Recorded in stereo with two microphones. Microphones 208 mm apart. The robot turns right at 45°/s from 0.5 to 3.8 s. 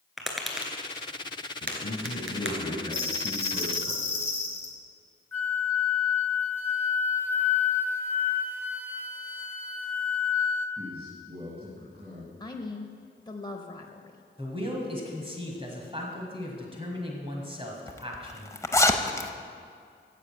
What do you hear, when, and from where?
0.2 s tapping: centre (ahead or behind), 1.5 m; by 2.6 s 85° right, 1.5 m
1.6 s a man speaking: 105° left, 3 m; by 3.9 s 155° right, 3 m
2.9 s a bell: 110° right, 1.6 m; by 4.8 s 70° right, 1.6 m
5.3 s a flute: 75° right (ahead or behind), 0.9 m
10.8 s a man speaking: 50° right (ahead or behind), 2.5 m
12.4 s a woman speaking: 20° left (ahead or behind), 0.9 m
14.4 s a man speaking: 25° right (ahead or behind), 1.7 m
17.9 s a zipper: 15° left (ahead or behind), 0.7 m